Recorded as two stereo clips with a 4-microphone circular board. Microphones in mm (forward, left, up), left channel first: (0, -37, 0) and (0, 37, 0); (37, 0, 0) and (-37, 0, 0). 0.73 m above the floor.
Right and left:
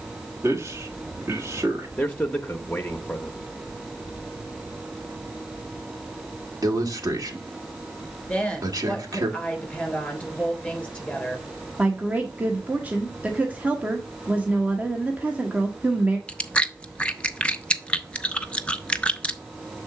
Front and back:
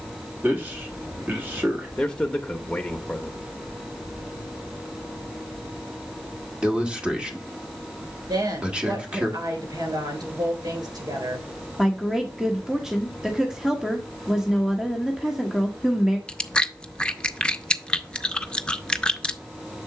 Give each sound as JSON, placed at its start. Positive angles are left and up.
{"t": 0.4, "sound": "a man speaking", "azimuth_deg": 125, "distance_m": 1.8}
{"t": 2.0, "sound": "a man speaking", "azimuth_deg": -55, "distance_m": 0.6}
{"t": 6.6, "sound": "a man speaking", "azimuth_deg": 105, "distance_m": 1.5}
{"t": 8.3, "sound": "a woman speaking", "azimuth_deg": -165, "distance_m": 3.0}
{"t": 11.8, "sound": "a woman speaking", "azimuth_deg": 110, "distance_m": 1.0}
{"t": 16.3, "sound": "chewing", "azimuth_deg": -50, "distance_m": 0.5}